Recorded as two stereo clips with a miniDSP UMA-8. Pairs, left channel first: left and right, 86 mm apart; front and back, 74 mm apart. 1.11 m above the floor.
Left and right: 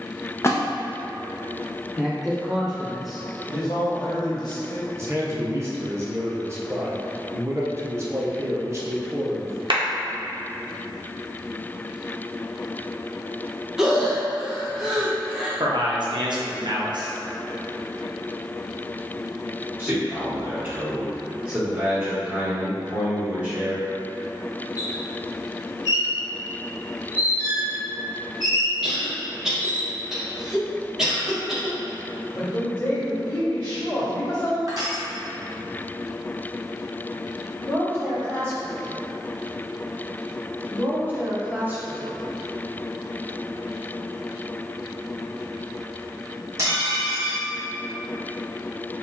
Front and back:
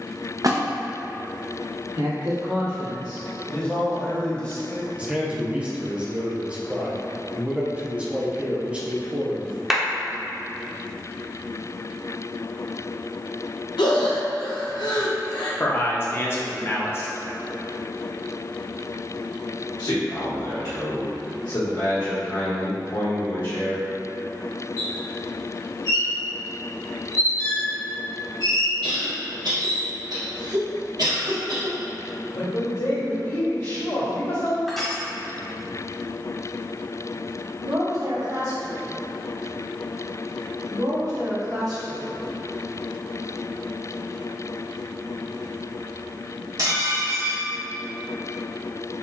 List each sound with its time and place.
0.4 s a splash: 145° left, 0.5 m
2.0 s a man speaking: straight behind, 1.7 m
3.5 s a man speaking: 70° left, 1.2 m
5.0 s a man speaking: 120° right, 0.7 m
9.7 s a clap: 95° right, 0.7 m
13.8 s breathing: 5° right, 0.7 m
15.6 s a man speaking: 60° right, 0.7 m
19.8 s a man speaking: 20° right, 1.5 m
24.8 s a squeak: 10° right, 1.6 m
28.8 s a cough: 170° right, 1.5 m
32.4 s a woman speaking: 25° left, 1.6 m
34.7 s crushing: 85° right, 1.2 m
37.6 s a woman speaking: 150° right, 1.6 m
40.7 s a woman speaking: 155° right, 1.1 m
46.6 s dishes clattering: 145° right, 1.5 m